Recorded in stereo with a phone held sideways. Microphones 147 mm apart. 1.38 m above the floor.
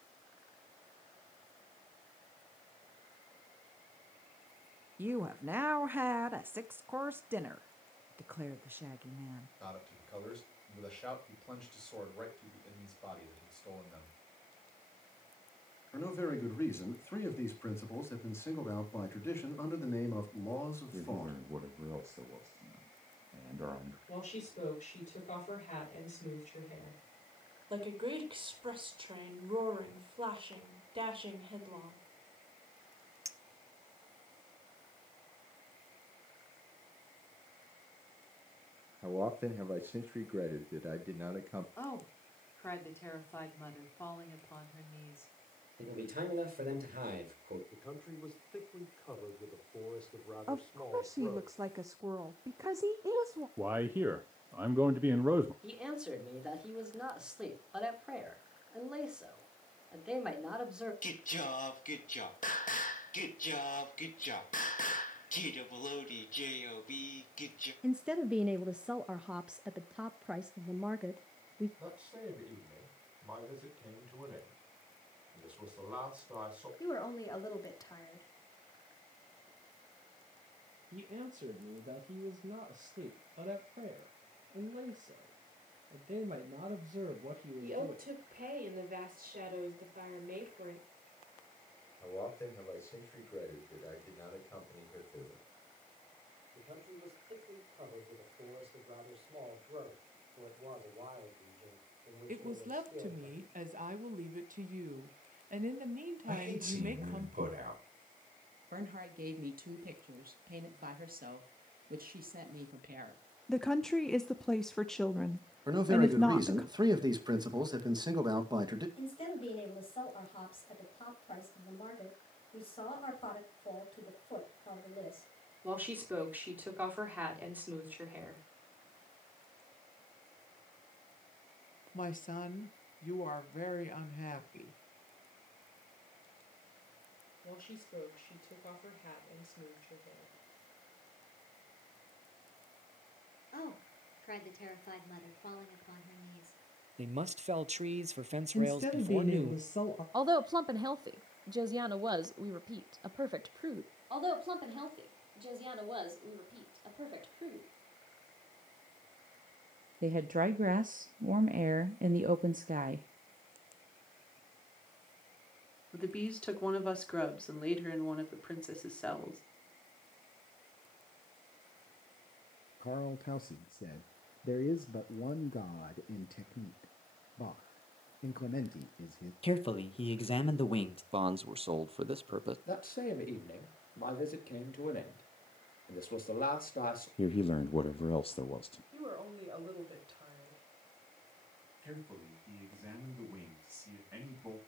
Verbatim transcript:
You have now had a six-course dinner, declared the Shaggy Man. Got up to the colors, and with a shout he plunged his sword right through the enemy's body that had stolen them. For no very good reason, three of these principles have been singled out by tradition under the name of laws of thought. Whatever else there was to know. And armed. While she spoke, she took off her hat and smoothed her hair. Like a great express train, roaring, flashing, dashing headlong. How often have I since regretted that I did not accompany... Oh, cried the terrified mother, falling upon her knees. It will be time enough for them to hide. Quote, the country was thickly covered with a forest of rather of small Of course he looks like a squirrel, because he is one. Why here? I'm going to be in Rosemont. He answered me that he was not asleep, but at prayer, and lay so, that they might not observe... Good job, good job. Good job, good job. T O O D J O B, good job. Instead of being able to sell our hops at the top price of the market, we... Let's say the evening, my visit came to an end. This was the last I saw... You were only a little bit tired. He answered me that he was not asleep, but at prayer, and lay so, that they might not observe what he was the doing. The oak took pay in the vast shadows the fire made for it. How often have I since regretted that I did not accompany her thither? The country was thickly covered with a forest of rather small growth, for it was a wild region. In which it was left to me, as I will leave it to you, and in the meantime you may come put out. Bernhardt gave me two pictures painted by herself, which she sent me to prepare. The country is the place for children. For no very good not, reason, three of these principles have been singled out by tradition. Instead of being able to sell our hops at the top price of the market, we saw our product fall to the foot of the list. While she spoke, she took off her hat and smoothed her hair. My son, you are very unhappy. While she spoke, she took off her hat and smoothed her hair. Oh, cried the terrified mother, falling upon her knees. They must fell trees for fence rails Instead before noon. So Although plump and healthy, Josiana was, we repeat, a perfect prude. Although plump and healthy, Josiana was, we repeat, a perfect prude. They had dry grass, warm air, and the open sky. The bees took one of us grubs and laid her in one of the princess's cells. Karl Tausig said, there is but one God in technique, Bach, and Clementi is his... Carefully, he examined the wings. Bonds were sold for this purpose. That same evening, my visit came to an end, and this was the last I saw... Here he learned whatever else there was to... You were only a little bit tired. Carefully, he examined the wings to see if any bolt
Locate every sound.
5.0 s a woman speaking: 15° right (ahead or behind), 0.7 m
9.6 s a man speaking: 5° left (ahead or behind), 8 m
15.9 s a man speaking: 15° left (ahead or behind), 3.5 m
20.9 s a man speaking: 20° right (ahead or behind), 2.0 m
24.1 s a woman speaking: 55° left (ahead or behind), 7 m
27.7 s a woman speaking: 35° right (ahead or behind), 4.5 m
33.2 s a clink: 20° right (ahead or behind), 1.0 m
39.0 s a man speaking: 15° right (ahead or behind), 1.2 m
41.8 s a woman speaking: 15° left (ahead or behind), 3.5 m
45.8 s a man speaking: 90° right, 5 m
47.7 s a man speaking: 10° left (ahead or behind), 3.5 m
50.5 s a woman speaking: 20° right (ahead or behind), 0.6 m
53.6 s a man speaking: 15° right (ahead or behind), 0.7 m
55.6 s a man speaking: 5° right (ahead or behind), 4 m
61.0 s singing: 65° left (ahead or behind), 1.8 m
67.8 s a woman speaking: 5° right (ahead or behind), 0.9 m
71.8 s a man speaking: 10° right (ahead or behind), 9.5 m
76.8 s a woman speaking: 25° left (ahead or behind), 3 m
80.9 s a man speaking: 55° right (ahead or behind), 1.9 m
87.6 s a woman speaking: 80° right, 6 m
92.0 s a man speaking: 15° left (ahead or behind), 8 m
96.5 s a man speaking: 40° right (ahead or behind), 7 m
102.3 s a woman speaking: 65° right (ahead or behind), 1.7 m
106.3 s a man speaking: 70° right (ahead or behind), 6 m
108.7 s a woman speaking: 80° right, 2.5 m
113.5 s a woman speaking: 5° left (ahead or behind), 0.8 m
115.7 s a man speaking: 30° right (ahead or behind), 2 m
119.0 s a woman speaking: 40° left (ahead or behind), 7.5 m
125.6 s a woman speaking: 10° right (ahead or behind), 4.5 m
131.9 s a woman speaking: 65° left (ahead or behind), 1.5 m
137.4 s a woman speaking: 80° left, 4 m
143.5 s a woman speaking: 85° left, 3 m
147.0 s a man speaking: 50° right (ahead or behind), 0.7 m
148.5 s a woman speaking: 55° left (ahead or behind), 1.7 m
150.1 s a woman speaking: 30° right (ahead or behind), 0.8 m
154.1 s a woman speaking: 35° right (ahead or behind), 4.5 m
160.0 s a woman speaking: 65° right (ahead or behind), 0.7 m
165.9 s a woman speaking: 5° left (ahead or behind), 3 m
172.8 s a man speaking: 80° left, 0.8 m
179.4 s a man speaking: 40° left (ahead or behind), 1.4 m
181.1 s a man speaking: 40° right (ahead or behind), 0.6 m
182.7 s a man speaking: 75° left (ahead or behind), 3 m
187.2 s a man speaking: 40° left (ahead or behind), 0.5 m
188.9 s a woman speaking: 35° right (ahead or behind), 5.5 m
191.8 s a man speaking: 10° right (ahead or behind), 9.5 m